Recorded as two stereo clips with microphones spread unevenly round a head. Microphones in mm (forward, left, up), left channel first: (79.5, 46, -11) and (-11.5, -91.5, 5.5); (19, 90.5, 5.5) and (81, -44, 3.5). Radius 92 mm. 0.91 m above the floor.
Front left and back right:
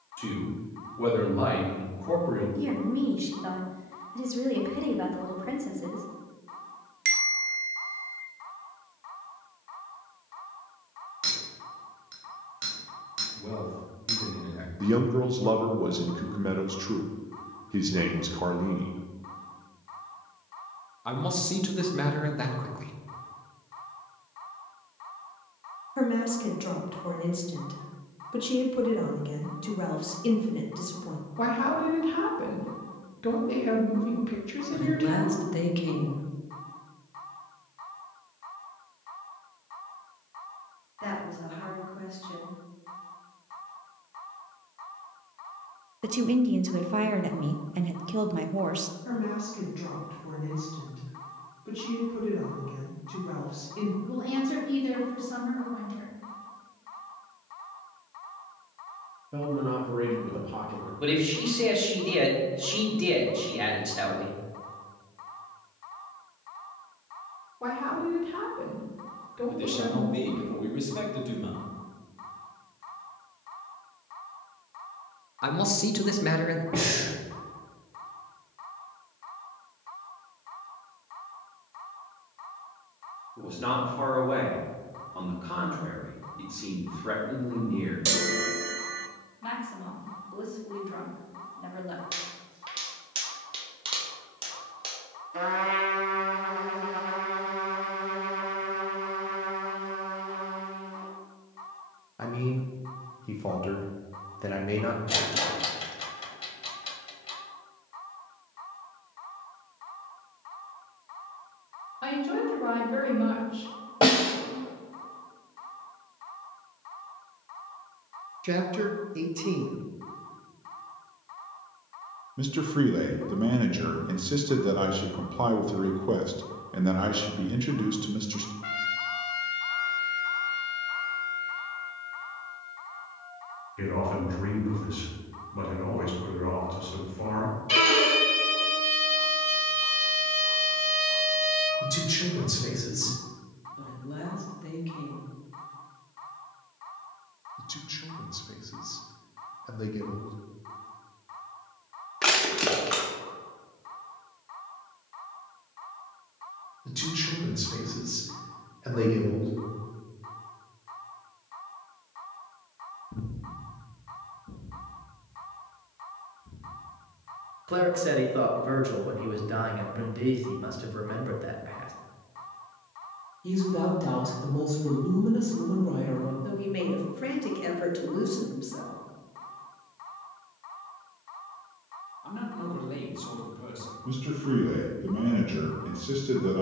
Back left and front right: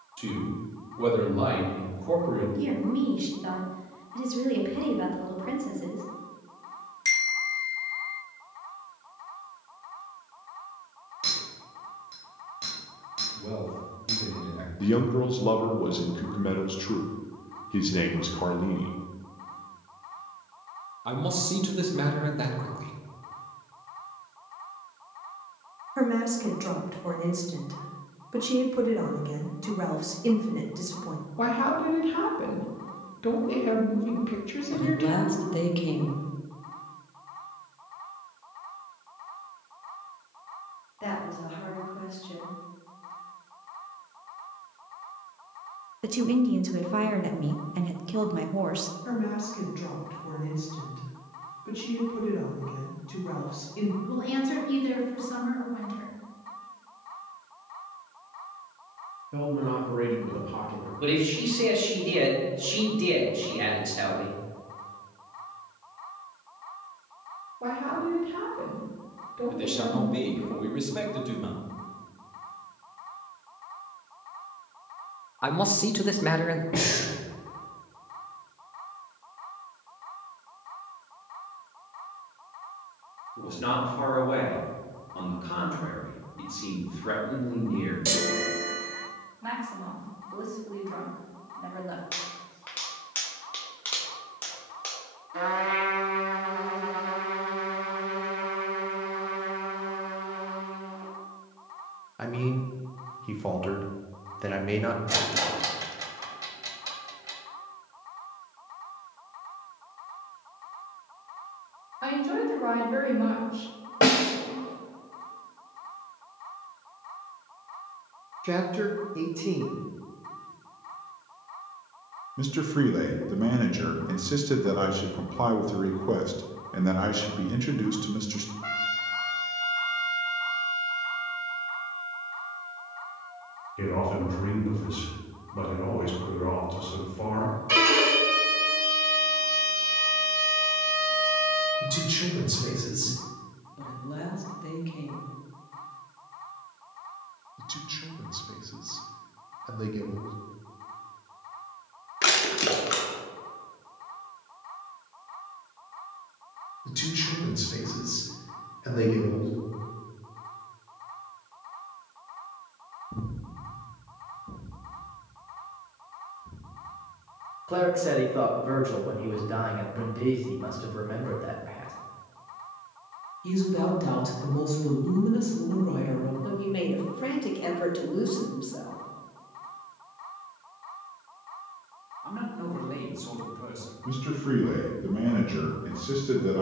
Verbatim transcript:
Dear me, she thought. It is really a pity about the little princesses. The young girl's lover was in Cucumetto's troupe. His name was Carlini. Her mask had dropped for an instant, but she had put it on again, to Ralph's infinite disappointment. Why, how did it happen? Don't they have moving pictures in But their at town? last they came. The two Indians who had fired at me and had killed my horse. Her mask had dropped for an instant, but she had put it on again, to Ralph's in. We'll answer either for summer or winter. Feldman operated with a pocket rocket. But if she says she did, she did, she added stoutly. Why, how did it happen? Don't they have moving pic- We respect the humain. I must see to this matter and... It was not far away. On the contrary, it seemed threateningly near. Maximov, blissfully drunk, never left us. I mean, he faltered, that I may not... I enjoyed the ride very much. Chapter eighteen. Mister Freeley, the manager, insisted that I should comply with the request and that I should be introduced to Mister St- He had often dreamed of this, but had always put it off to some farm. The two children's faces. But at last they came. The two children's faces. And they get old. The two children's faces. And they get old. Cleric said he thought Virgil, when he was dying at Brindisi, must have remembered that past. He is without doubt the most voluminous Roman writer of... Though he made a frantic effort to loosen himself. I'm not an overlaid sort of person. Mister Freeley, the manager, insisted that I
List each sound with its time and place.
0.2 s a man speaking: 20° right, 2 m
2.5 s a woman speaking: 50° right, 1.3 m
7.0 s a bell: 170° right, 0.7 m
11.2 s a clink: 125° right, 1.3 m
13.4 s a man speaking: 20° right, 1.6 m
14.8 s a man speaking: 170° left, 0.5 m
21.1 s a man speaking: 25° right, 0.9 m
26.0 s a woman speaking: straight ahead, 1.4 m
31.4 s a woman speaking: 85° left, 1.1 m
34.7 s a woman speaking: 60° left, 1.0 m
41.0 s a woman speaking: 80° left, 2 m
46.0 s a woman speaking: 85° right, 0.5 m
49.0 s a woman speaking: 110° left, 1.6 m
54.0 s a woman speaking: 125° left, 1.9 m
59.3 s a man speaking: 65° right, 1.0 m
61.0 s a man speaking: 40° right, 2.5 m
67.6 s a woman speaking: 35° right, 3 m
69.5 s a man speaking: 20° left, 1.6 m
75.4 s a man speaking: 35° left, 0.8 m
76.7 s breathing: 155° left, 1.2 m
83.4 s a man speaking: 135° left, 1.7 m
88.0 s a chime: 110° right, 0.6 m
89.4 s a woman speaking: straight ahead, 2 m
92.1 s a pop: 170° right, 1.0 m
95.3 s a trumpet: 80° right, 1.3 m
102.2 s a man speaking: 20° left, 0.7 m
105.1 s a rattle: straight ahead, 1.2 m
112.0 s a woman speaking: straight ahead, 2.5 m
114.0 s a snare drum: 120° left, 2 m
118.4 s a man speaking: 135° right, 0.6 m
122.4 s a man speaking: 90° right, 0.6 m
128.6 s a trumpet: 45° left, 0.8 m
133.8 s a man speaking: 65° left, 2.5 m
137.7 s a violin: 5° left, 1.8 m
141.8 s a man speaking: 10° right, 3 m
143.8 s a woman speaking: 100° left, 1.4 m
147.6 s a man speaking: 5° right, 0.9 m
152.2 s crushing: 145° left, 0.9 m
156.8 s a man speaking: 145° left, 1.8 m
163.1 s breathing: 45° left, 0.6 m
167.7 s a man speaking: 135° right, 1.0 m
173.4 s a woman speaking: 125° left, 1.7 m
176.4 s a woman speaking: 60° left, 1.3 m
182.2 s a man speaking: 5° left, 2 m
184.1 s a man speaking: 95° right, 1.0 m